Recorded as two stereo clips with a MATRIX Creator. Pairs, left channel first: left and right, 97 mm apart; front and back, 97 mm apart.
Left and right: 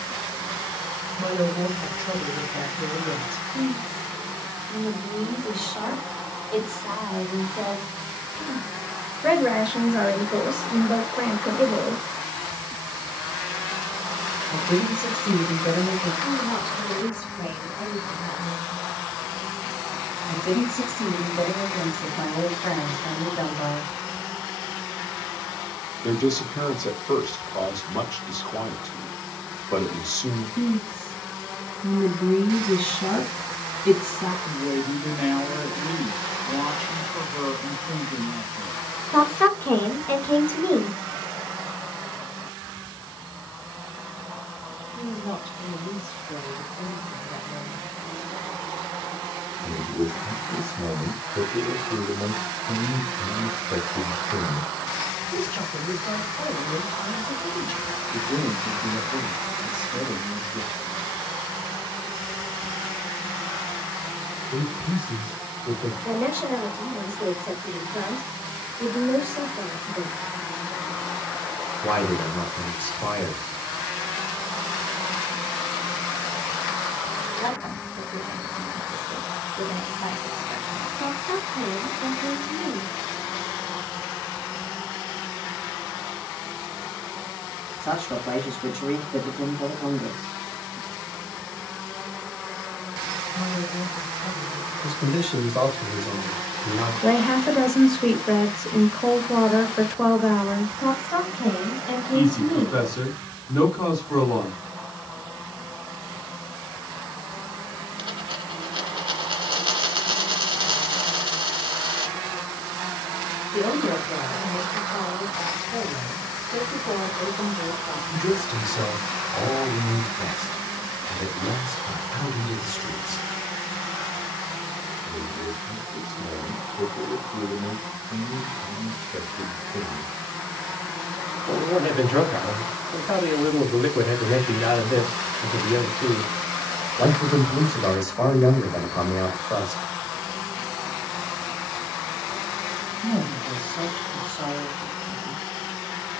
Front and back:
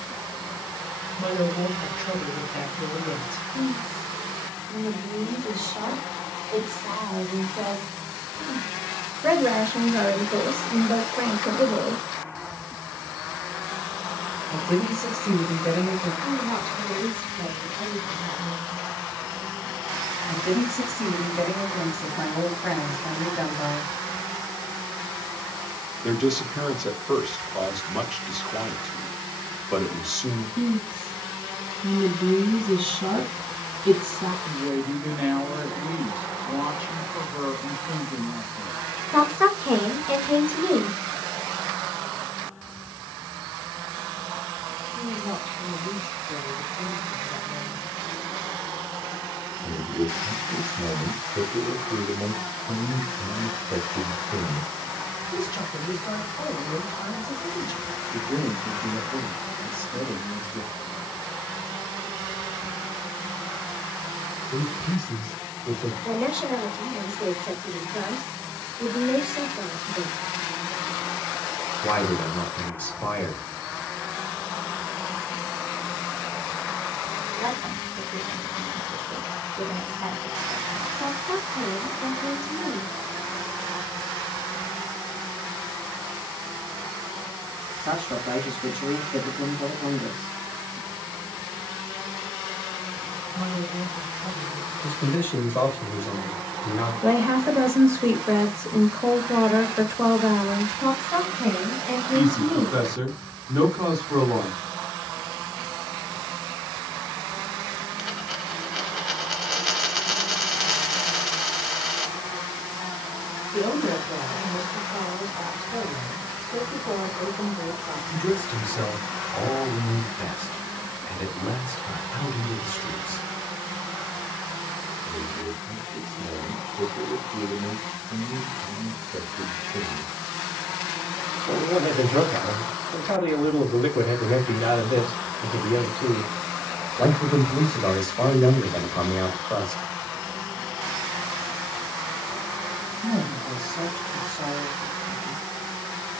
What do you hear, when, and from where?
1.2 s a woman speaking: 65° right, 1.5 m
3.5 s a woman speaking: 175° left, 1.7 m
9.2 s a woman speaking: 155° right, 0.9 m
14.5 s a woman speaking: 75° left, 1.5 m
16.2 s a woman speaking: 115° left, 2.5 m
20.3 s a woman speaking: 85° left, 1.9 m
26.0 s a man speaking: 95° left, 1.1 m
30.6 s a woman speaking: 160° left, 2.5 m
34.5 s a woman speaking: 150° right, 0.8 m
39.1 s a woman speaking: 135° left, 0.9 m
45.0 s a woman speaking: 130° left, 2 m
49.6 s a man speaking: 130° right, 1.0 m
55.3 s a man speaking: 30° left, 1.5 m
58.1 s a man speaking: 150° right, 0.9 m
64.5 s a man speaking: 20° right, 1.1 m
66.0 s a woman speaking: 115° right, 1.4 m
71.8 s a man speaking: 50° left, 1.3 m
77.3 s a woman speaking: 115° left, 2.5 m
81.0 s a woman speaking: 110° left, 1.8 m
87.8 s a man speaking: 165° left, 2 m
93.3 s a woman speaking: 120° left, 3 m
94.8 s a man speaking: 15° right, 1.2 m
97.0 s a woman speaking: 170° left, 0.9 m
100.8 s a woman speaking: 110° left, 1.5 m
102.1 s a man speaking: 130° left, 2.5 m
108.0 s a dropped coin: 95° right, 0.8 m
113.5 s a woman speaking: 140° left, 2.5 m
118.1 s a man speaking: 60° left, 1.5 m
125.1 s a man speaking: 175° right, 1.2 m
131.5 s a man speaking: 155° left, 2 m
137.0 s a man speaking: 75° left, 1.2 m
143.0 s a woman speaking: 160° left, 1.9 m